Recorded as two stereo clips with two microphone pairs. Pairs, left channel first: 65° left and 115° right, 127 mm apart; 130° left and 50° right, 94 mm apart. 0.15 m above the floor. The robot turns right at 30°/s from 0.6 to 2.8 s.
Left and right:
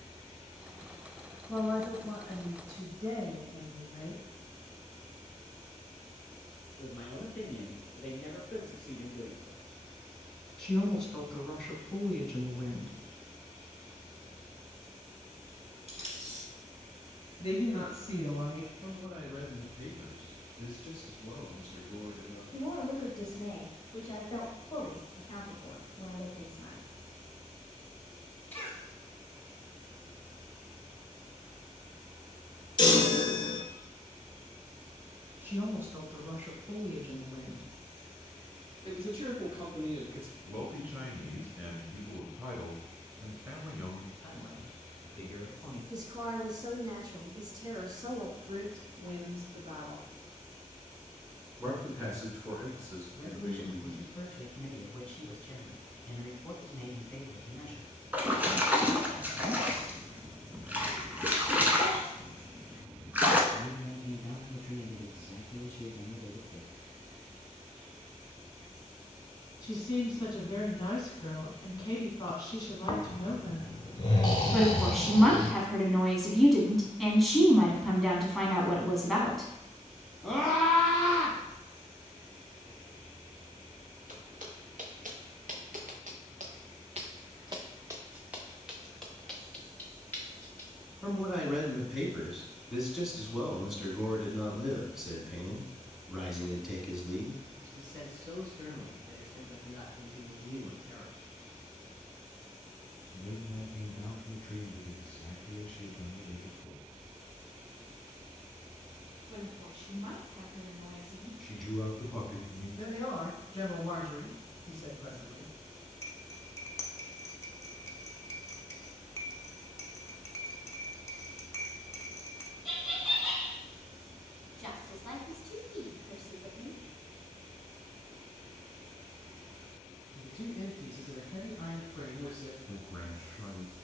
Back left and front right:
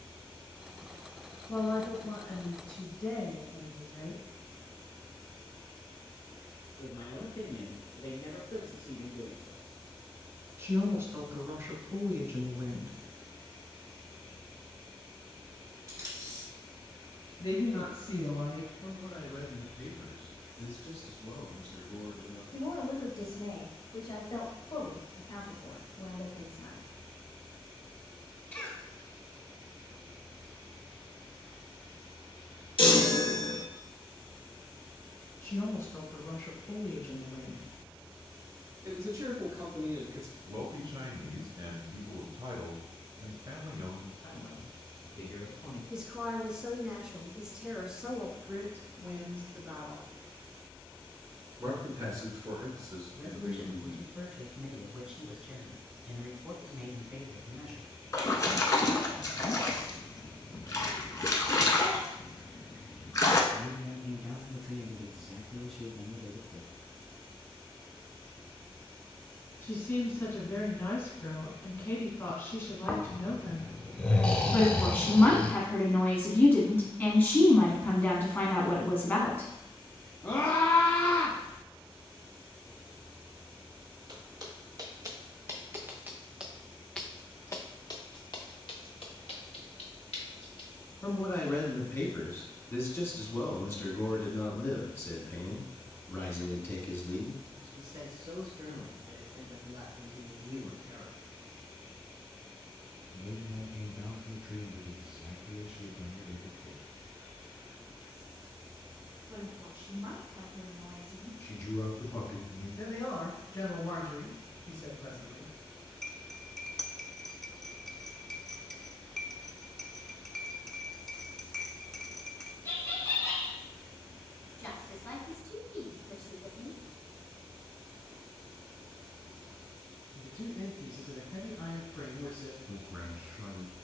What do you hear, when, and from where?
1.5 s a woman speaking: 165° left, 1.5 m; by 4.2 s 160° right, 1.5 m
6.8 s a man speaking: 145° left, 2.5 m
10.6 s a woman speaking: 15° right, 1.2 m
15.9 s tape being pulled: 100° right, 1.9 m
17.4 s a woman speaking: 105° left, 2.5 m
18.8 s a man speaking: 175° right, 1.8 m
22.5 s a woman speaking: 120° left, 2 m
28.5 s a cough: 105° left, 1.0 m
32.8 s a chime: 115° left, 1.0 m
35.4 s a woman speaking: straight behind, 1.4 m
38.8 s a man speaking: 90° right, 2 m
40.4 s a man speaking: 40° right, 1.5 m
44.2 s a man speaking: 135° left, 1.3 m
45.9 s a woman speaking: 125° right, 1.2 m
48.4 s a woman speaking: 115° right, 1.8 m
51.6 s a man speaking: 65° right, 2 m
53.1 s a man speaking: 15° left, 1.1 m
58.1 s a splash: 170° left, 0.7 m
63.5 s a man speaking: 40° left, 1.7 m
69.6 s a woman speaking: 90° left, 1.6 m
72.9 s snoring: 65° left, 0.8 m
74.5 s a woman speaking: 150° left, 1.0 m
80.2 s a scream: 145° left, 1.1 m
84.1 s footsteps: 95° right, 1.8 m; by 90.7 s 140° left, 2 m
91.0 s a man speaking: 160° left, 1.2 m
97.6 s a man speaking: 65° right, 2 m
103.1 s a man speaking: 5° left, 1.0 m
109.3 s a woman speaking: 100° right, 2.5 m
111.4 s a man speaking: 155° left, 1.3 m
112.8 s a man speaking: 120° left, 2.0 m
116.0 s cutlery clinking: 55° left, 0.6 m
122.7 s laughter: 160° left, 1.6 m
124.6 s a woman speaking: 155° left, 1.3 m
130.2 s a man speaking: 105° left, 2.0 m
132.7 s a man speaking: 10° left, 1.3 m